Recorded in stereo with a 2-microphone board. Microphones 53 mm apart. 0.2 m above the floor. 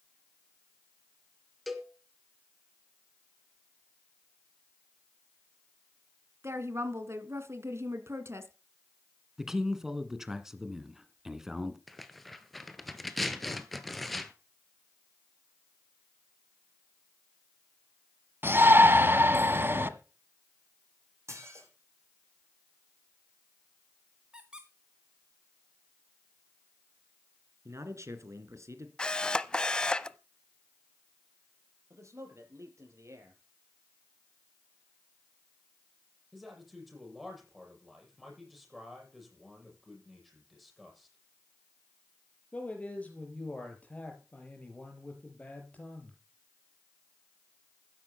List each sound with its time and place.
1.7 s a cowbell: centre (ahead or behind), 1.9 m
6.4 s a woman speaking: 55° right (ahead or behind), 2 m
9.4 s a man speaking: 10° right (ahead or behind), 1.7 m
11.9 s tearing paper: centre (ahead or behind), 1.2 m
18.4 s a shout: 40° right (ahead or behind), 1.5 m
21.3 s dishes clattering: 60° right (ahead or behind), 7 m
24.3 s a squeak: 15° right (ahead or behind), 2 m
27.6 s a man speaking: 65° right (ahead or behind), 2.5 m
29.0 s a camera shutter: 15° left (ahead or behind), 0.6 m
31.9 s a man speaking: 65° right (ahead or behind), 5.5 m
36.3 s a man speaking: centre (ahead or behind), 8 m
42.5 s a man speaking: 25° left (ahead or behind), 4.5 m